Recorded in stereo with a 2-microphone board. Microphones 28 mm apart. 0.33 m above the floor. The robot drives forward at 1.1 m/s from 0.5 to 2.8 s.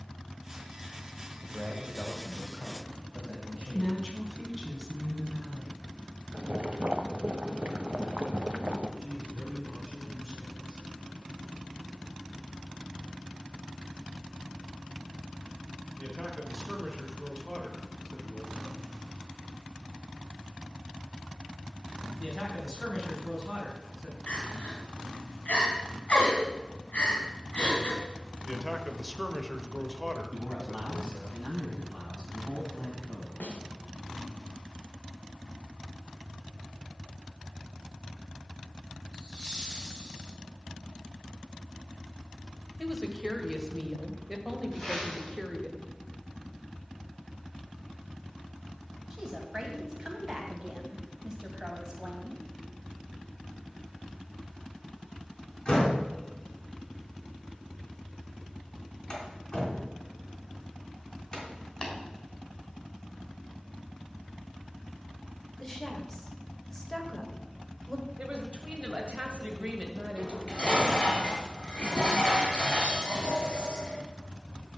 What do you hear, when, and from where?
1.4 s a man speaking: 35° right (ahead or behind), 1.4 m; by 4.0 s 25° right (ahead or behind), 1.9 m
3.7 s a woman speaking: 5° left (ahead or behind), 3 m
6.3 s boiling: 50° right (ahead or behind), 0.5 m
9.0 s a man speaking: 15° right (ahead or behind), 4 m
16.0 s a man speaking: 5° right (ahead or behind), 1.3 m
22.2 s a man speaking: 5° left (ahead or behind), 3 m
24.3 s crying: 45° left (ahead or behind), 2.5 m
28.4 s a man speaking: 10° right (ahead or behind), 1.0 m
30.3 s a man speaking: 25° right (ahead or behind), 3 m
33.4 s a snare drum: 70° left (ahead or behind), 1.7 m
39.1 s laughter: 20° left (ahead or behind), 4.5 m
42.8 s a woman speaking: 10° right (ahead or behind), 1.4 m
44.7 s a whoosh: 15° left (ahead or behind), 3.5 m
49.1 s a woman speaking: 20° right (ahead or behind), 2 m
55.6 s a door slam: 30° left (ahead or behind), 3 m
61.8 s tapping: 35° left (ahead or behind), 3 m
65.6 s a woman speaking: 15° left (ahead or behind), 1.6 m
68.2 s a woman speaking: 40° right (ahead or behind), 1.7 m
70.2 s dishes clattering: 35° left (ahead or behind), 3.5 m